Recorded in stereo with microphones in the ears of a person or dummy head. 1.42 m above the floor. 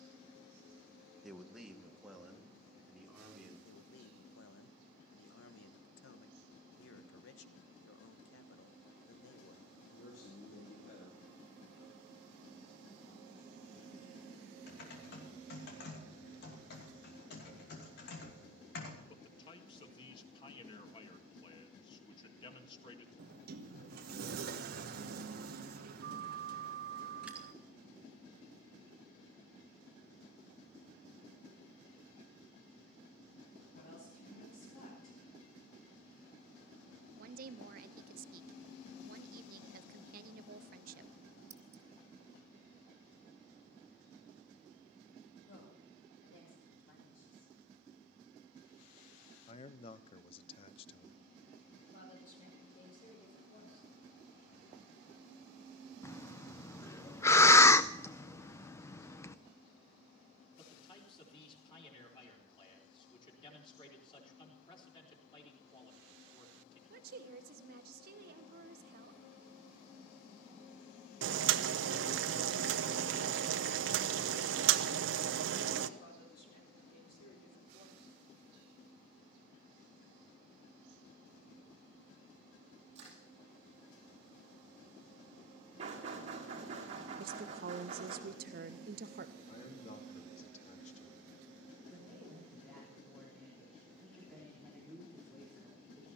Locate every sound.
1.2 s a man speaking: 5° right (ahead or behind), 0.9 m; by 3.5 s centre (ahead or behind), 4 m
3.6 s a man speaking: 80° left, 1.2 m
9.8 s a man speaking: 80° left, 3.5 m
14.7 s typing on a keyboard: 65° left (ahead or behind), 2.5 m
19.1 s a man speaking: 30° left (ahead or behind), 1.8 m
23.2 s a sliding door: 60° right (ahead or behind), 1.1 m
27.3 s dripping: 5° right (ahead or behind), 1.8 m
33.7 s a woman speaking: 50° left (ahead or behind), 10 m
37.2 s a woman speaking: 60° right (ahead or behind), 0.7 m
41.5 s scissors: 10° right (ahead or behind), 2.5 m
45.5 s a woman speaking: 85° left, 6.5 m
49.5 s a man speaking: 30° left (ahead or behind), 0.6 m
51.9 s a woman speaking: 40° left (ahead or behind), 6.5 m
56.0 s breathing: 20° left (ahead or behind), 0.5 m
60.6 s a man speaking: 30° left (ahead or behind), 4 m
66.9 s a woman speaking: 60° right (ahead or behind), 1.5 m
71.2 s boiling: 80° right, 0.8 m
76.0 s a woman speaking: 60° left (ahead or behind), 5 m
83.0 s crushing: 35° right (ahead or behind), 7 m
85.8 s knocking: 40° right (ahead or behind), 2.5 m
87.2 s a woman speaking: 55° right (ahead or behind), 0.6 m
89.5 s a man speaking: 40° left (ahead or behind), 2.5 m
91.8 s a man speaking: 5° left (ahead or behind), 3.5 m